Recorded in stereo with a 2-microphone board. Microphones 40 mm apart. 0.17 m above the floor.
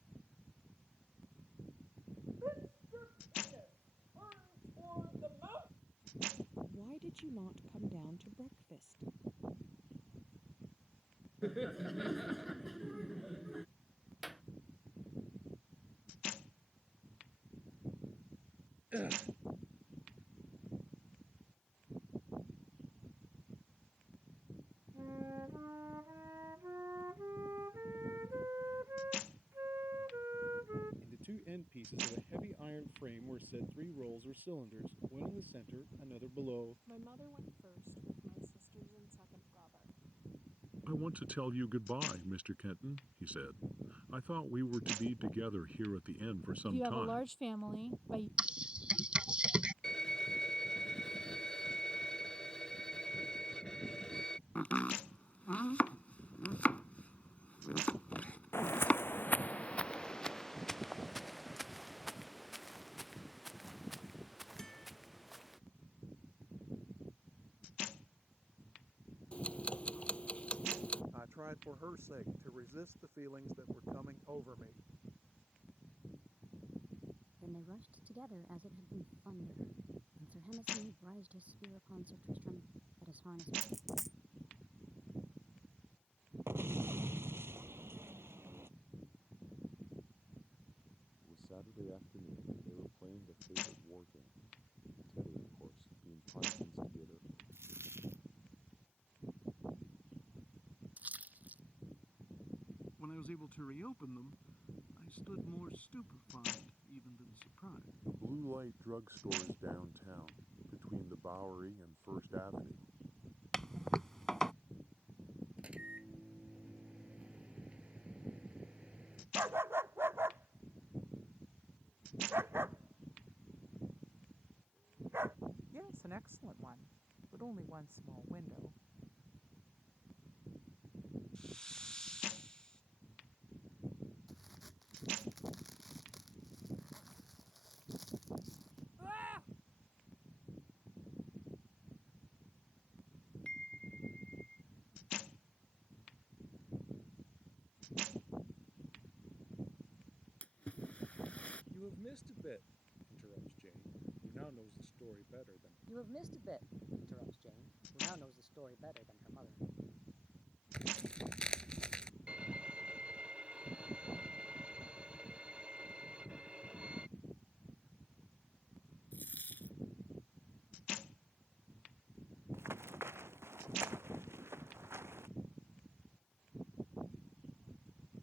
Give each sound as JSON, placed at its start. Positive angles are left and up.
{"t": 2.4, "sound": "a shout", "side_deg": -80}
{"t": 6.7, "sound": "a woman speaking", "side_deg": -5}
{"t": 11.4, "sound": "laughter", "side_deg": -5}
{"t": 14.2, "sound": "a clap", "side_deg": -5}
{"t": 18.9, "sound": "a gasp", "side_deg": -35}
{"t": 24.9, "sound": "a flute", "side_deg": -85}
{"t": 31.0, "sound": "a man speaking", "side_deg": -45}
{"t": 36.9, "sound": "a woman speaking", "side_deg": -65}
{"t": 40.9, "sound": "a man speaking", "side_deg": -35}
{"t": 46.6, "sound": "a woman speaking", "side_deg": 10}
{"t": 48.4, "sound": "typing on a keyboard", "side_deg": -25}
{"t": 49.8, "sound": "a violin", "side_deg": 15}
{"t": 54.5, "sound": "chopping", "side_deg": 35}
{"t": 58.5, "sound": "footsteps", "side_deg": 70}
{"t": 64.6, "sound": "a guitar", "side_deg": 15}
{"t": 69.3, "sound": "ticking", "side_deg": 30}
{"t": 71.1, "sound": "a man speaking", "side_deg": -80}
{"t": 77.4, "sound": "a woman speaking", "side_deg": -35}
{"t": 83.6, "sound": "a dropped coin", "side_deg": -5}
{"t": 86.5, "sound": "an explosion", "side_deg": -75}
{"t": 91.2, "sound": "a man speaking", "side_deg": 10}
{"t": 97.5, "sound": "a dropped coin", "side_deg": -85}
{"t": 101.0, "sound": "a splash", "side_deg": -40}
{"t": 103.0, "sound": "a man speaking", "side_deg": 35}
{"t": 108.0, "sound": "a man speaking", "side_deg": -75}
{"t": 113.5, "sound": "a toilet flushing", "side_deg": 15}
{"t": 115.6, "sound": "a microwave", "side_deg": -30}
{"t": 119.3, "sound": "a dog barking", "side_deg": -70}
{"t": 125.7, "sound": "a woman speaking", "side_deg": -60}
{"t": 131.3, "sound": "a hiss", "side_deg": 20}
{"t": 134.3, "sound": "a crack", "side_deg": 0}
{"t": 139.0, "sound": "a scream", "side_deg": -40}
{"t": 143.4, "sound": "a chime", "side_deg": 20}
{"t": 150.4, "sound": "a splash", "side_deg": 35}
{"t": 151.7, "sound": "a man speaking", "side_deg": 15}
{"t": 155.9, "sound": "a man speaking", "side_deg": -15}
{"t": 160.7, "sound": "tearing paper", "side_deg": 20}
{"t": 162.3, "sound": "a violin", "side_deg": -25}
{"t": 169.1, "sound": "a dropped coin", "side_deg": 50}
{"t": 172.5, "sound": "running footsteps", "side_deg": -85}